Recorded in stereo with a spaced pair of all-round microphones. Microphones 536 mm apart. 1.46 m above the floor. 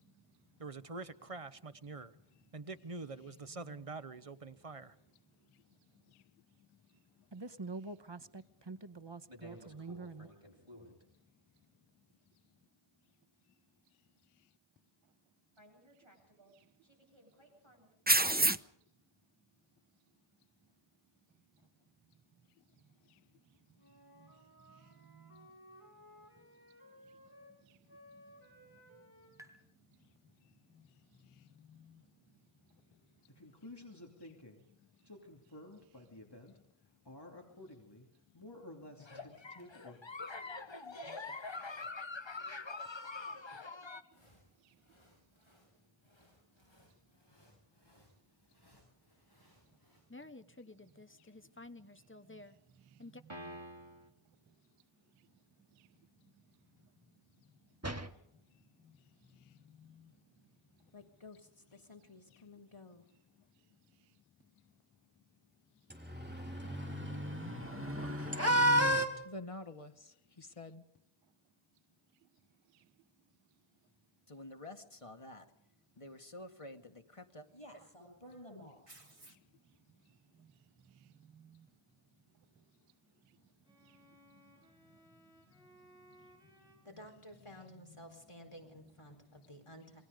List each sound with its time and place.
0.6 s a man speaking: 85° right, 1.1 m
7.3 s a woman speaking: 50° right (ahead or behind), 1.0 m
9.3 s a man speaking: 80° right, 9.5 m
15.6 s a woman speaking: 60° right (ahead or behind), 9 m
18.1 s tearing paper: 20° right (ahead or behind), 0.6 m
23.8 s a flute: 75° left (ahead or behind), 7.5 m
29.4 s tapping: 5° right (ahead or behind), 3 m
33.3 s a man speaking: 45° left (ahead or behind), 3 m
39.0 s a giggle: 55° left (ahead or behind), 1.1 m
44.1 s footsteps: 65° left (ahead or behind), 8 m; by 50.0 s 40° left (ahead or behind), 9.5 m
50.1 s a woman speaking: 20° left (ahead or behind), 1.1 m
53.3 s a piano: 55° right (ahead or behind), 1.4 m
57.8 s a door slam: 30° right (ahead or behind), 1.3 m
60.9 s a woman speaking: 65° left (ahead or behind), 1.7 m
65.9 s a siren: 20° right (ahead or behind), 4 m; by 69.1 s 30° right (ahead or behind), 2.5 m
69.2 s a woman speaking: 80° left, 1.7 m
74.3 s a man speaking: 75° left (ahead or behind), 2 m
77.5 s a woman speaking: 90° left, 8.5 m
78.9 s tearing paper: 85° right, 1.8 m
83.7 s a violin: 10° right (ahead or behind), 9.5 m
86.8 s a woman speaking: 65° left (ahead or behind), 4.5 m